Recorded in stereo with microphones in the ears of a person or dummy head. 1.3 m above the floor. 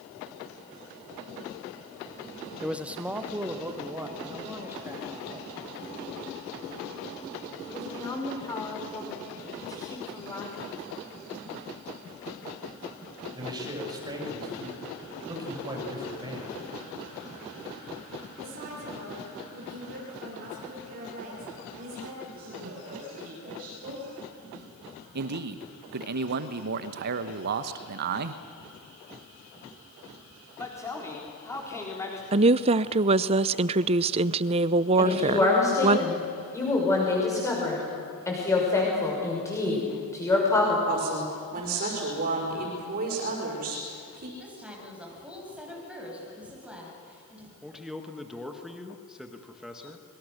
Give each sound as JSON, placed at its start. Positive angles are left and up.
{"t": 2.6, "sound": "a man speaking", "side_deg": -5, "distance_m": 0.5}
{"t": 7.7, "sound": "a woman speaking", "side_deg": 15, "distance_m": 4.0}
{"t": 13.3, "sound": "a man speaking", "side_deg": -20, "distance_m": 6.5}
{"t": 18.4, "sound": "a woman speaking", "side_deg": -50, "distance_m": 9.0}
{"t": 22.3, "sound": "a woman speaking", "side_deg": -45, "distance_m": 6.5}
{"t": 25.1, "sound": "a man speaking", "side_deg": -60, "distance_m": 1.0}
{"t": 30.6, "sound": "a man speaking", "side_deg": 15, "distance_m": 4.5}
{"t": 32.3, "sound": "a woman speaking", "side_deg": -30, "distance_m": 0.5}
{"t": 35.0, "sound": "a woman speaking", "side_deg": 15, "distance_m": 6.0}
{"t": 40.9, "sound": "a woman speaking", "side_deg": -50, "distance_m": 5.0}
{"t": 44.4, "sound": "a woman speaking", "side_deg": -5, "distance_m": 6.5}
{"t": 47.6, "sound": "a man speaking", "side_deg": 0, "distance_m": 1.4}